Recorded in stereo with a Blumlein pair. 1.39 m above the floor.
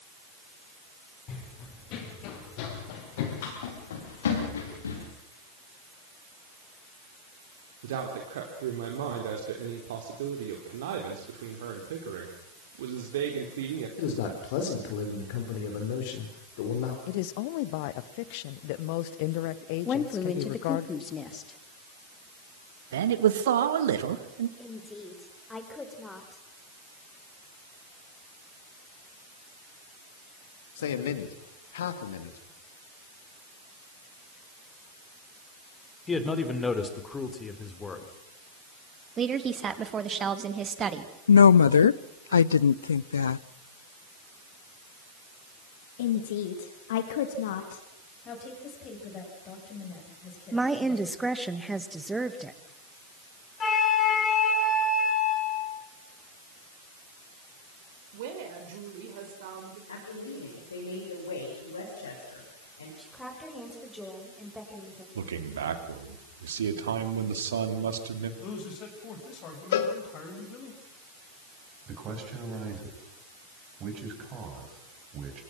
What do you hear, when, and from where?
1.3 s running footsteps: 35° left, 8.5 m; by 5.1 s 75° left, 7.5 m
7.8 s a man speaking: 55° right, 3.5 m
14.0 s a man speaking: 50° left, 4 m
17.1 s a woman speaking: 45° left, 1.3 m
19.9 s a woman speaking: 20° left, 3 m
22.9 s a man speaking: 60° right, 2.5 m
24.6 s a woman speaking: 10° left, 4.5 m
30.8 s a man speaking: 60° left, 2.5 m
36.1 s a man speaking: 15° left, 3.5 m
39.2 s a woman speaking: 25° right, 2.5 m
41.3 s a woman speaking: 70° left, 0.6 m
46.0 s a woman speaking: 55° left, 2.5 m
48.2 s a woman speaking: 30° left, 7 m
50.5 s a woman speaking: 10° right, 2 m
53.6 s a flute: 20° left, 6 m
58.1 s a woman speaking: 50° right, 4.5 m
59.9 s a woman speaking: 70° left, 6.5 m
63.0 s a woman speaking: 5° left, 7 m
65.2 s a man speaking: 65° right, 3 m
68.4 s a man speaking: 35° left, 6.5 m
69.7 s a cowbell: 55° left, 2 m
71.9 s a man speaking: 30° right, 7.5 m